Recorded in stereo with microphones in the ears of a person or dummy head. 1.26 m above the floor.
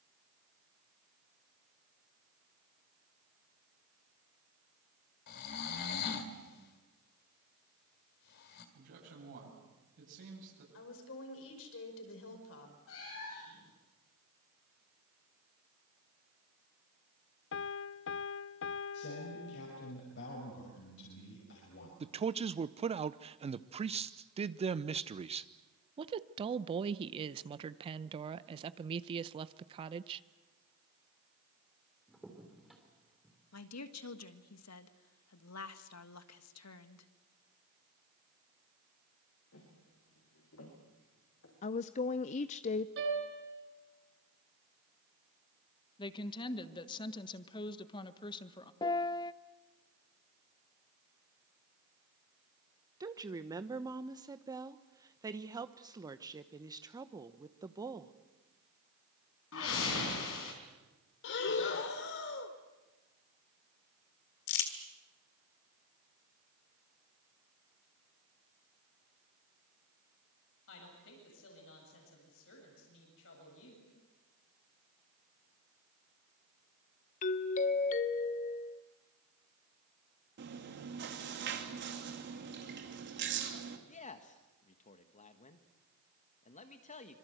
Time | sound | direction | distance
5.3 | snoring | 60° left (ahead or behind) | 2 m
8.8 | a man speaking | 70° right (ahead or behind) | 8 m
10.7 | a woman speaking | 75° left (ahead or behind) | 5.5 m
12.9 | a cat meowing | 65° left (ahead or behind) | 5.5 m
17.5 | a piano | 60° left (ahead or behind) | 0.6 m
18.9 | a man speaking | 70° left (ahead or behind) | 5.5 m
22.0 | a man speaking | 30° right (ahead or behind) | 0.7 m
26.0 | a woman speaking | 30° right (ahead or behind) | 0.6 m
32.1 | a crack | centre (ahead or behind) | 3.5 m
33.5 | a woman speaking | 80° left | 1.4 m
39.5 | footsteps | 75° left (ahead or behind) | 8.5 m
41.6 | a woman speaking | 40° left (ahead or behind) | 0.6 m
43.0 | a piano | 60° right (ahead or behind) | 10 m
46.0 | a woman speaking | 25° left (ahead or behind) | 1.4 m
48.8 | a piano | 25° left (ahead or behind) | 0.7 m
53.0 | a woman speaking | 20° right (ahead or behind) | 1.0 m
59.5 | a whoosh | 80° left | 4.5 m
61.2 | breathing | 70° left (ahead or behind) | 2.5 m
64.5 | crumpling | 60° left (ahead or behind) | 1.8 m
70.7 | a woman speaking | 75° left (ahead or behind) | 7 m
77.2 | a doorbell | 45° left (ahead or behind) | 1.1 m
80.4 | chewing | 55° right (ahead or behind) | 2.5 m
83.9 | a man speaking | 35° left (ahead or behind) | 1.4 m